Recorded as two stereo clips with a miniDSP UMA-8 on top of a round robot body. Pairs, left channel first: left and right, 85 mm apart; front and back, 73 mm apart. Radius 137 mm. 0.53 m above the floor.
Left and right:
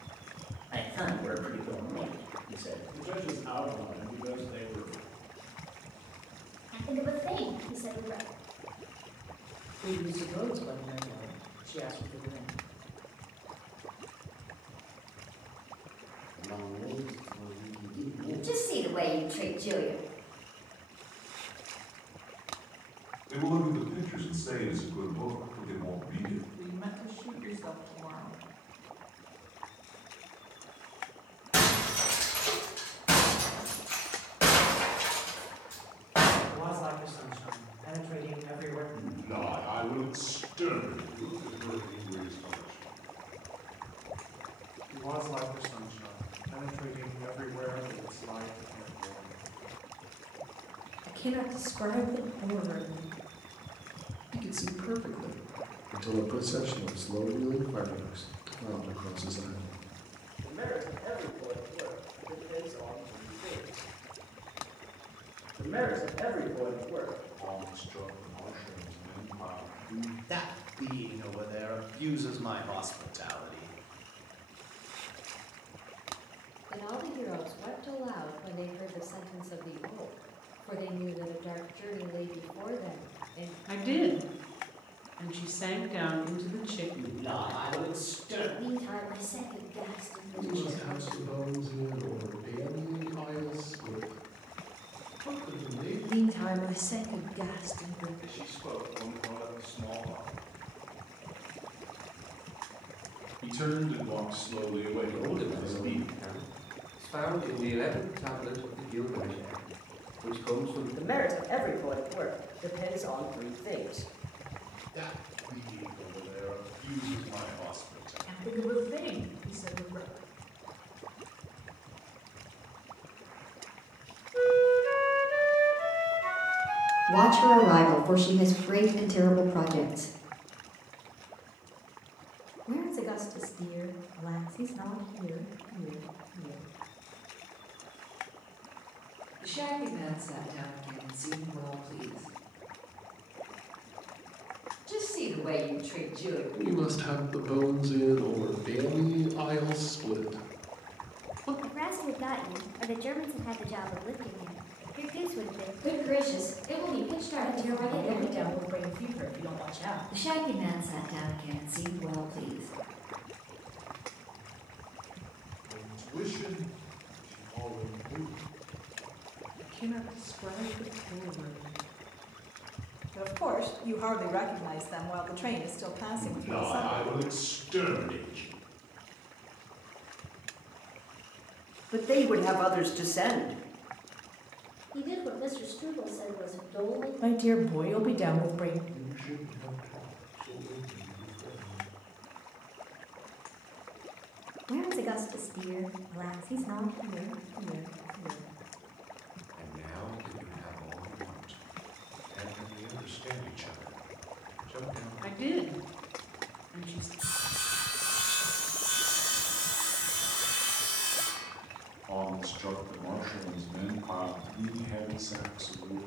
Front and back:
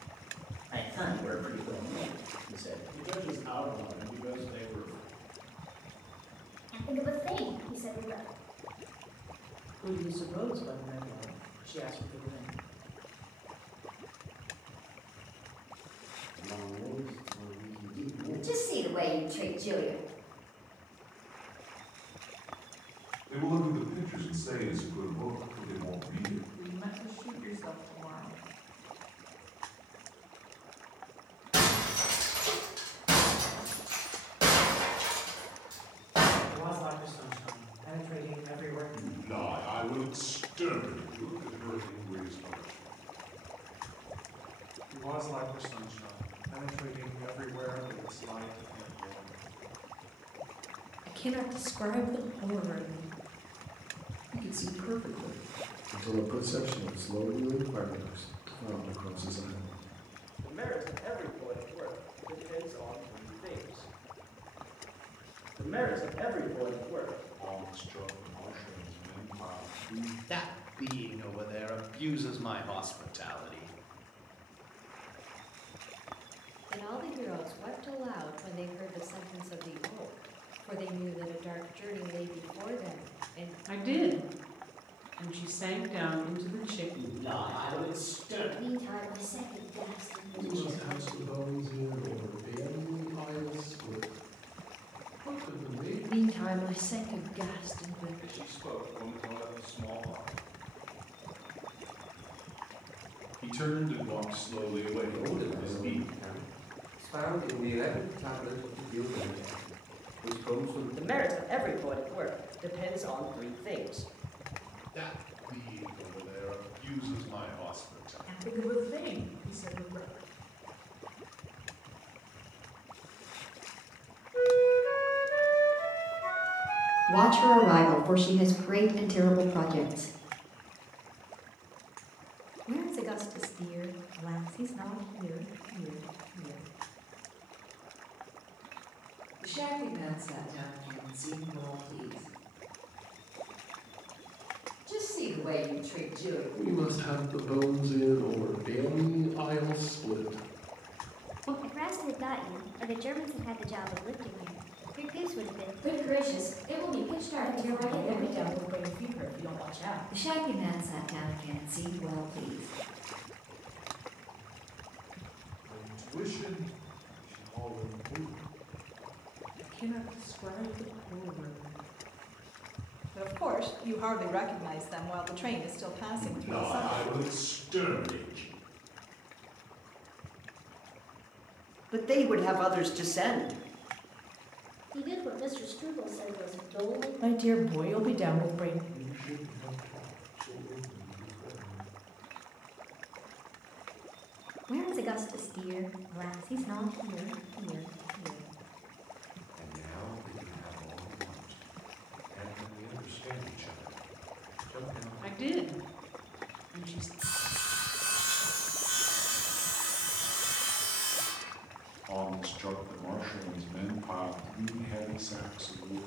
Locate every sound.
0.7 s a man speaking: 145° right, 1.2 m
2.9 s a man speaking: 145° right, 1.8 m
6.7 s a woman speaking: 55° right, 1.3 m
9.8 s a woman speaking: 60° left, 1.5 m
16.4 s a man speaking: 40° left, 1.0 m
18.4 s a woman speaking: 145° left, 1.3 m
23.3 s a man speaking: 145° left, 2.0 m
26.6 s a woman speaking: 40° right, 1.0 m
31.5 s breaking glass: 155° left, 1.3 m
36.5 s a man speaking: 165° right, 1.9 m
38.9 s a man speaking: 85° right, 1.3 m
41.1 s a man speaking: 90° left, 1.1 m
44.9 s a man speaking: 90° left, 1.0 m
51.1 s a woman speaking: 95° right, 0.9 m
54.3 s a man speaking: 170° right, 0.8 m
60.4 s a man speaking: 70° right, 0.9 m
65.6 s a man speaking: 120° right, 1.0 m
67.4 s a man speaking: 75° left, 1.3 m
70.3 s a man speaking: 65° right, 0.7 m
76.7 s a woman speaking: 95° left, 0.8 m
83.7 s a woman speaking: 145° left, 0.7 m
87.0 s a man speaking: 155° right, 1.4 m
88.5 s a woman speaking: 160° left, 1.5 m
90.3 s a woman speaking: 170° left, 1.9 m
96.0 s a woman speaking: 60° left, 0.7 m
98.2 s a man speaking: 30° left, 1.4 m
103.4 s a man speaking: 70° right, 1.6 m
105.1 s a man speaking: 160° left, 1.1 m
111.0 s a man speaking: 100° left, 0.7 m
114.9 s a man speaking: 70° right, 1.2 m
118.3 s a woman speaking: 40° left, 0.9 m
124.3 s a flute: 5° right, 0.8 m
127.1 s a woman speaking: 70° left, 0.9 m
132.7 s a woman speaking: 95° left, 0.8 m
139.4 s a woman speaking: 145° right, 1.7 m
144.9 s a woman speaking: 165° left, 1.6 m
146.6 s a woman speaking: 5° right, 0.9 m
151.6 s a woman speaking: 120° left, 0.6 m
155.8 s a woman speaking: 130° left, 1.9 m
157.4 s a woman speaking: 155° right, 1.3 m
160.1 s a woman speaking: 140° right, 0.7 m
165.7 s a man speaking: 165° left, 1.4 m
169.6 s a woman speaking: 15° right, 0.7 m
173.2 s a woman speaking: 110° left, 0.7 m
176.2 s a man speaking: 165° left, 1.9 m
181.9 s a man speaking: 105° left, 0.7 m
184.9 s a woman speaking: 105° left, 1.1 m
187.2 s a woman speaking: 130° left, 0.7 m
188.8 s a man speaking: 45° left, 1.5 m
194.7 s a woman speaking: 115° right, 0.7 m
199.6 s a man speaking: straight ahead, 1.0 m
205.2 s a woman speaking: 60° left, 0.7 m
207.2 s sawing: 130° left, 1.2 m
212.1 s a man speaking: 110° right, 1.1 m